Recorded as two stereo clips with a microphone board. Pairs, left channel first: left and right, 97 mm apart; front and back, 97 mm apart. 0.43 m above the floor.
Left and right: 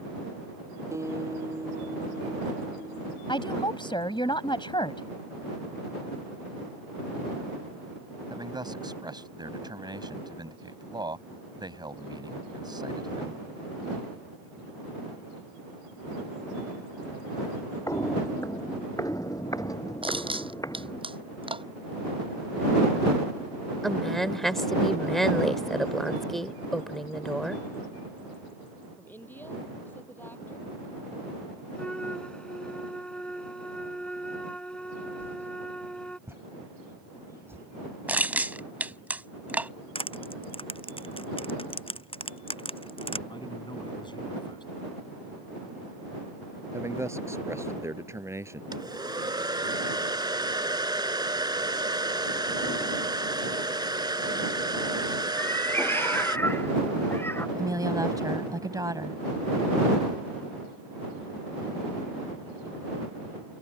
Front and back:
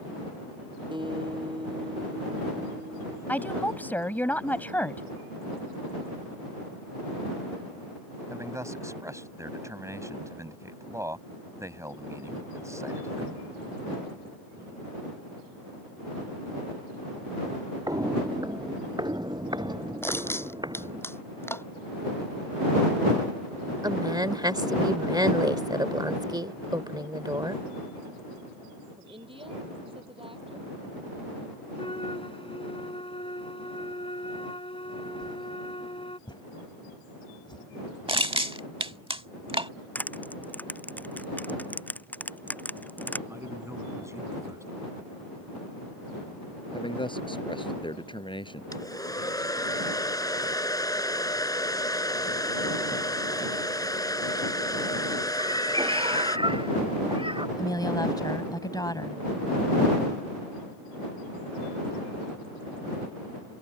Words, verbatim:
I do hope, sir, you're not much hurt. Having thus expressed their determination to vindicate the law, they held a meeting and cited him. A man has to be manly, said Oblonsky, opening the door. From India, said the doctor. I didn't know it was you at first. Having thus expressed their determination. Amelia loved her like a daughter.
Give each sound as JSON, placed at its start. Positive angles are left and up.
{"t": 0.9, "sound": "a guitar", "azimuth_deg": -150}
{"t": 3.3, "sound": "a woman speaking", "azimuth_deg": 70}
{"t": 8.3, "sound": "a man speaking", "azimuth_deg": -125}
{"t": 17.9, "sound": "footsteps", "azimuth_deg": 135}
{"t": 20.0, "sound": "crushing", "azimuth_deg": -65}
{"t": 23.8, "sound": "a woman speaking", "azimuth_deg": 175}
{"t": 29.0, "sound": "a woman speaking", "azimuth_deg": 160}
{"t": 31.8, "sound": "a flute", "azimuth_deg": 10}
{"t": 35.2, "sound": "a whoosh", "azimuth_deg": -30}
{"t": 38.1, "sound": "crushing", "azimuth_deg": -160}
{"t": 40.0, "sound": "crushing", "azimuth_deg": 70}
{"t": 43.3, "sound": "a man speaking", "azimuth_deg": 120}
{"t": 46.7, "sound": "a man speaking", "azimuth_deg": -30}
{"t": 48.7, "sound": "a hair dryer", "azimuth_deg": -50}
{"t": 55.4, "sound": "a cat meowing", "azimuth_deg": 155}
{"t": 57.6, "sound": "a woman speaking", "azimuth_deg": -45}